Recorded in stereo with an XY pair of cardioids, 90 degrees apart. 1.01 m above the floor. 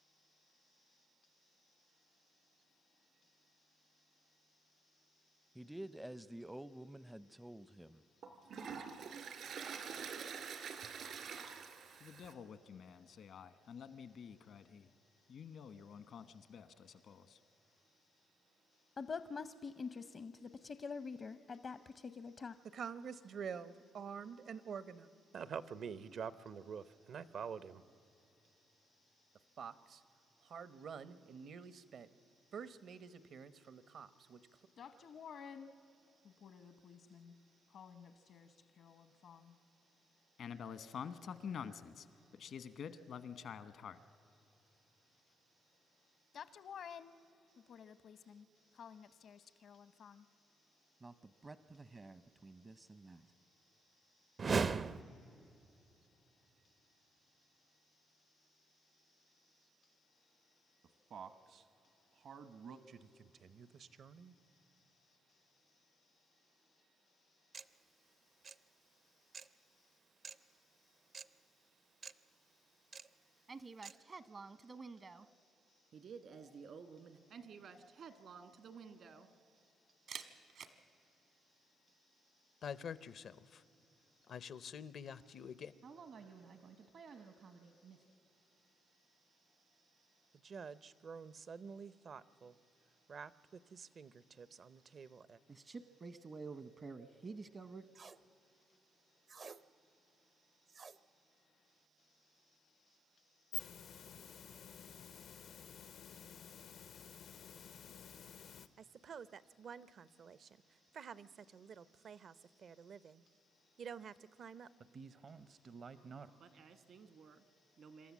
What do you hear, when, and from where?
5.5 s a man speaking: 5° right, 0.5 m
8.2 s a toilet flushing: 70° right, 1.8 m
12.0 s a man speaking: 65° left, 1.0 m
19.0 s a woman speaking: 45° left, 0.6 m
22.6 s a woman speaking: 65° right, 0.9 m
25.3 s a man speaking: 65° right, 0.7 m
29.4 s a man speaking: 65° right, 0.9 m
34.8 s a woman speaking: 70° left, 1.0 m
40.4 s a man speaking: 65° left, 1.0 m
46.3 s a woman speaking: 65° left, 0.9 m
51.0 s a man speaking: 30° right, 0.7 m
54.4 s a whoosh: 45° right, 0.5 m
60.8 s a man speaking: 65° right, 1.1 m
62.9 s a man speaking: 60° right, 0.8 m
67.5 s ticking: 50° right, 0.6 m
73.5 s a woman speaking: 40° right, 0.8 m
75.9 s a man speaking: 65° right, 1.5 m
77.3 s a woman speaking: 70° right, 1.5 m
80.1 s a camera shutter: 70° right, 1.4 m
82.6 s a man speaking: 65° left, 0.6 m
85.8 s a woman speaking: 65° right, 1.2 m
90.3 s a woman speaking: 50° right, 0.6 m
95.5 s a man speaking: 40° right, 0.8 m
98.0 s tape being pulled: 45° right, 0.6 m
103.5 s a hiss: 70° left, 0.7 m
108.8 s a woman speaking: 60° right, 0.6 m
114.8 s a man speaking: 50° right, 0.7 m
116.4 s a man speaking: 65° right, 1.3 m